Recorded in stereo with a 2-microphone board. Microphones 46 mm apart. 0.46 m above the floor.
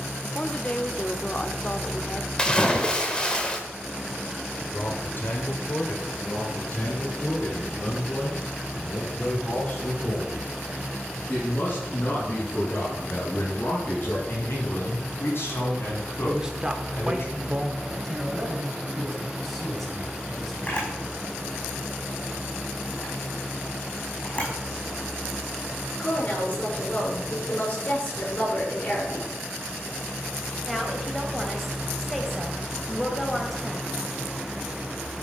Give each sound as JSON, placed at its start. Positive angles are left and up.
{"t": 0.2, "sound": "a woman speaking", "side_deg": 25, "distance_m": 0.8}
{"t": 2.4, "sound": "a splash", "side_deg": 20, "distance_m": 1.6}
{"t": 4.5, "sound": "a man speaking", "side_deg": 50, "distance_m": 1.8}
{"t": 6.0, "sound": "a man speaking", "side_deg": 35, "distance_m": 5.5}
{"t": 11.3, "sound": "a man speaking", "side_deg": 45, "distance_m": 7.0}
{"t": 14.3, "sound": "a man speaking", "side_deg": 55, "distance_m": 4.0}
{"t": 16.3, "sound": "a man speaking", "side_deg": -15, "distance_m": 1.0}
{"t": 17.9, "sound": "a man speaking", "side_deg": 5, "distance_m": 5.0}
{"t": 20.7, "sound": "a camera shutter", "side_deg": 30, "distance_m": 6.0}
{"t": 26.0, "sound": "a woman speaking", "side_deg": 40, "distance_m": 7.5}
{"t": 30.6, "sound": "a woman speaking", "side_deg": 5, "distance_m": 2.5}